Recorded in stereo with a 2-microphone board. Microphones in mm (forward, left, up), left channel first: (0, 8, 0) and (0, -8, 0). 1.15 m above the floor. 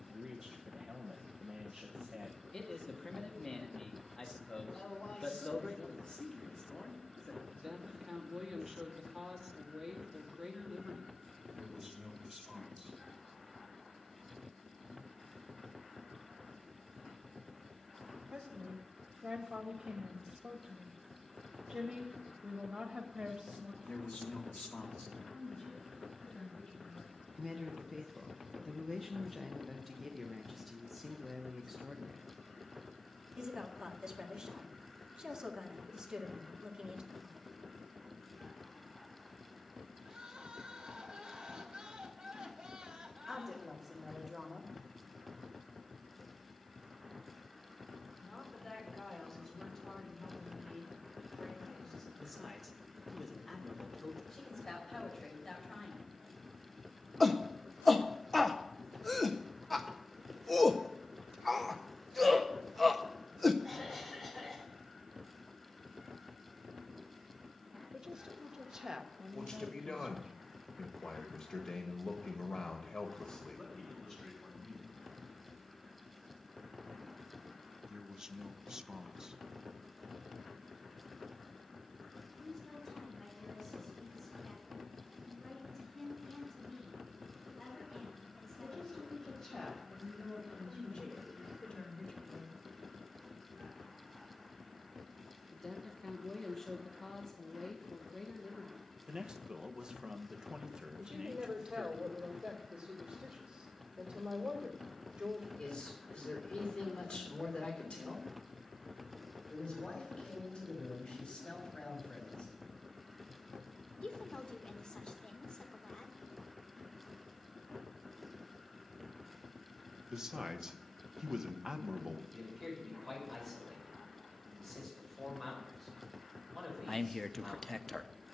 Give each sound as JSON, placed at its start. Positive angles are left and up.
{"t": 0.1, "sound": "a man speaking", "side_deg": -40, "distance_m": 0.9}
{"t": 2.5, "sound": "a man speaking", "side_deg": 35, "distance_m": 1.5}
{"t": 4.8, "sound": "a man speaking", "side_deg": 70, "distance_m": 2.0}
{"t": 7.5, "sound": "a woman speaking", "side_deg": -25, "distance_m": 2.0}
{"t": 11.5, "sound": "a man speaking", "side_deg": -20, "distance_m": 3.5}
{"t": 18.3, "sound": "a woman speaking", "side_deg": -55, "distance_m": 1.5}
{"t": 23.8, "sound": "a man speaking", "side_deg": 75, "distance_m": 2.0}
{"t": 25.2, "sound": "a woman speaking", "side_deg": 40, "distance_m": 7.5}
{"t": 27.4, "sound": "a man speaking", "side_deg": -5, "distance_m": 0.9}
{"t": 33.4, "sound": "a woman speaking", "side_deg": -55, "distance_m": 1.8}
{"t": 40.0, "sound": "crying", "side_deg": -80, "distance_m": 1.8}
{"t": 43.3, "sound": "a woman speaking", "side_deg": -10, "distance_m": 3.5}
{"t": 48.2, "sound": "a woman speaking", "side_deg": 20, "distance_m": 4.0}
{"t": 52.2, "sound": "a man speaking", "side_deg": 0, "distance_m": 2.0}
{"t": 54.3, "sound": "a woman speaking", "side_deg": 25, "distance_m": 4.5}
{"t": 57.2, "sound": "a shout", "side_deg": 5, "distance_m": 0.6}
{"t": 63.6, "sound": "a cough", "side_deg": 10, "distance_m": 4.0}
{"t": 67.9, "sound": "a woman speaking", "side_deg": -45, "distance_m": 1.3}
{"t": 69.3, "sound": "a man speaking", "side_deg": 50, "distance_m": 1.1}
{"t": 73.5, "sound": "a man speaking", "side_deg": 30, "distance_m": 6.0}
{"t": 77.9, "sound": "a man speaking", "side_deg": -35, "distance_m": 0.6}
{"t": 82.4, "sound": "a woman speaking", "side_deg": 15, "distance_m": 4.5}
{"t": 88.6, "sound": "a woman speaking", "side_deg": 30, "distance_m": 6.0}
{"t": 90.5, "sound": "a woman speaking", "side_deg": 55, "distance_m": 3.5}
{"t": 95.5, "sound": "a woman speaking", "side_deg": 25, "distance_m": 1.3}
{"t": 99.1, "sound": "a man speaking", "side_deg": -45, "distance_m": 1.0}
{"t": 101.0, "sound": "a woman speaking", "side_deg": -60, "distance_m": 3.0}
{"t": 105.6, "sound": "a man speaking", "side_deg": 80, "distance_m": 3.5}
{"t": 109.5, "sound": "a man speaking", "side_deg": 80, "distance_m": 5.0}
{"t": 114.0, "sound": "a woman speaking", "side_deg": 70, "distance_m": 1.4}
{"t": 120.1, "sound": "a man speaking", "side_deg": -35, "distance_m": 1.0}
{"t": 122.3, "sound": "a man speaking", "side_deg": 20, "distance_m": 5.5}
{"t": 126.9, "sound": "a man speaking", "side_deg": 20, "distance_m": 0.6}